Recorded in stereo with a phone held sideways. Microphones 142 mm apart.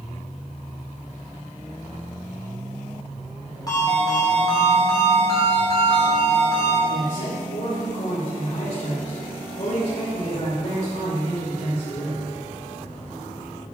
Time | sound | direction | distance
3.7 | a ringtone | 25° left (ahead or behind) | 3.5 m
6.9 | a man speaking | 85° left | 3 m